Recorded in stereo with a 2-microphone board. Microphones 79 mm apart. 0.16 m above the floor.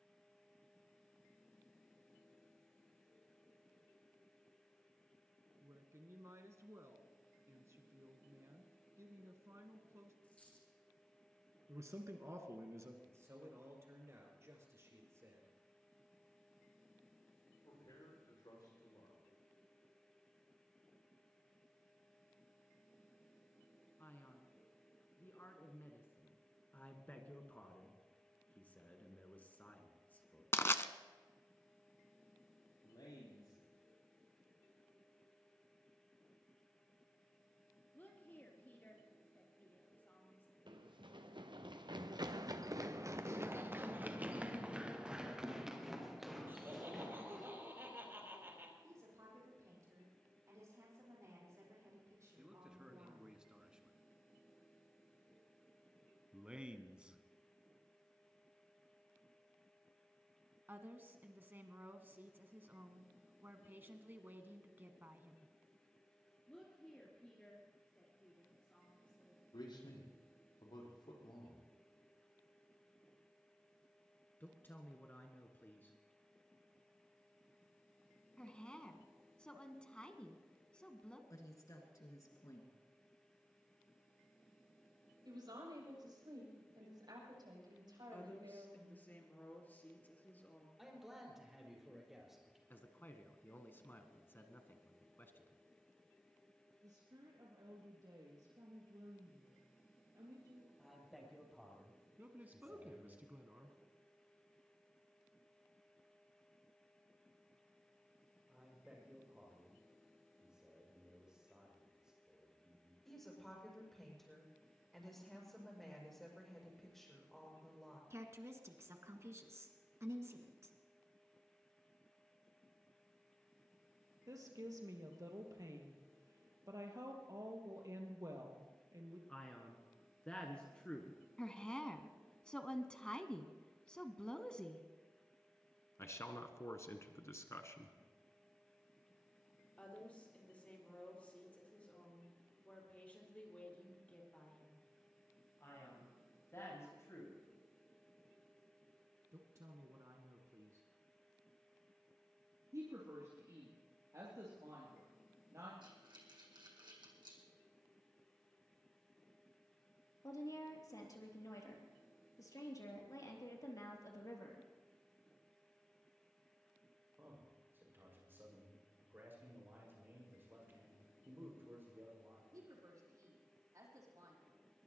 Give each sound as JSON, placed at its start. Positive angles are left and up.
{"t": 5.6, "sound": "a woman speaking", "side_deg": -40, "distance_m": 1.5}
{"t": 10.2, "sound": "a dropped coin", "side_deg": 20, "distance_m": 3.5}
{"t": 11.7, "sound": "a man speaking", "side_deg": -40, "distance_m": 1.8}
{"t": 13.1, "sound": "a man speaking", "side_deg": -35, "distance_m": 4.0}
{"t": 17.6, "sound": "a man speaking", "side_deg": 55, "distance_m": 7.5}
{"t": 24.0, "sound": "a man speaking", "side_deg": 30, "distance_m": 1.4}
{"t": 26.7, "sound": "a man speaking", "side_deg": 20, "distance_m": 1.8}
{"t": 30.5, "sound": "crushing", "side_deg": 35, "distance_m": 0.6}
{"t": 32.8, "sound": "a man speaking", "side_deg": 60, "distance_m": 4.5}
{"t": 37.9, "sound": "a woman speaking", "side_deg": 25, "distance_m": 3.5}
{"t": 40.7, "sound": "running footsteps", "side_deg": -80, "distance_m": 1.7}
{"t": 46.5, "sound": "laughter", "side_deg": -30, "distance_m": 5.0}
{"t": 48.8, "sound": "a woman speaking", "side_deg": -40, "distance_m": 5.5}
{"t": 52.4, "sound": "a man speaking", "side_deg": -10, "distance_m": 1.9}
{"t": 56.3, "sound": "a man speaking", "side_deg": -15, "distance_m": 1.0}
{"t": 60.7, "sound": "a woman speaking", "side_deg": -25, "distance_m": 1.1}
{"t": 66.5, "sound": "a woman speaking", "side_deg": 15, "distance_m": 3.0}
{"t": 69.5, "sound": "a man speaking", "side_deg": 80, "distance_m": 5.5}
{"t": 74.4, "sound": "a woman speaking", "side_deg": 25, "distance_m": 1.6}
{"t": 78.4, "sound": "a woman speaking", "side_deg": 15, "distance_m": 1.4}
{"t": 81.3, "sound": "a woman speaking", "side_deg": 45, "distance_m": 2.0}
{"t": 85.2, "sound": "a woman speaking", "side_deg": -60, "distance_m": 7.5}
{"t": 88.1, "sound": "a woman speaking", "side_deg": 20, "distance_m": 3.0}
{"t": 90.8, "sound": "a man speaking", "side_deg": -5, "distance_m": 4.5}
{"t": 92.7, "sound": "a man speaking", "side_deg": 25, "distance_m": 1.4}
{"t": 96.8, "sound": "a woman speaking", "side_deg": -55, "distance_m": 3.0}
{"t": 100.8, "sound": "a man speaking", "side_deg": 0, "distance_m": 5.5}
{"t": 102.2, "sound": "a man speaking", "side_deg": -25, "distance_m": 1.3}
{"t": 108.5, "sound": "a man speaking", "side_deg": -10, "distance_m": 6.0}
{"t": 113.0, "sound": "a woman speaking", "side_deg": 5, "distance_m": 7.5}
{"t": 118.1, "sound": "a woman speaking", "side_deg": -35, "distance_m": 1.9}
{"t": 124.3, "sound": "a woman speaking", "side_deg": -50, "distance_m": 3.0}
{"t": 129.3, "sound": "a man speaking", "side_deg": 15, "distance_m": 1.5}
{"t": 131.4, "sound": "a woman speaking", "side_deg": 10, "distance_m": 1.0}
{"t": 136.0, "sound": "a man speaking", "side_deg": 40, "distance_m": 1.4}
{"t": 139.8, "sound": "a woman speaking", "side_deg": 15, "distance_m": 4.5}
{"t": 145.6, "sound": "a man speaking", "side_deg": 35, "distance_m": 8.0}
{"t": 149.3, "sound": "a woman speaking", "side_deg": -40, "distance_m": 1.6}
{"t": 152.7, "sound": "a woman speaking", "side_deg": -45, "distance_m": 3.5}
{"t": 155.8, "sound": "breathing", "side_deg": -80, "distance_m": 3.0}
{"t": 160.2, "sound": "a woman speaking", "side_deg": 50, "distance_m": 3.5}
{"t": 167.2, "sound": "a man speaking", "side_deg": -25, "distance_m": 7.0}
{"t": 172.5, "sound": "a woman speaking", "side_deg": -45, "distance_m": 5.5}